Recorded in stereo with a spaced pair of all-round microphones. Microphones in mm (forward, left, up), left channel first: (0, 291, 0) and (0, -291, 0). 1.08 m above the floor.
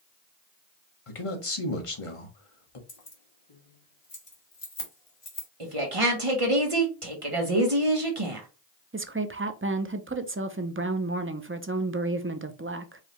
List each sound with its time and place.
1.1 s a man speaking: 60° left (ahead or behind), 1.2 m
2.9 s keys jangling: 65° left (ahead or behind), 1.4 m
5.6 s a woman speaking: 60° right (ahead or behind), 1.5 m
8.9 s a woman speaking: 20° right (ahead or behind), 0.6 m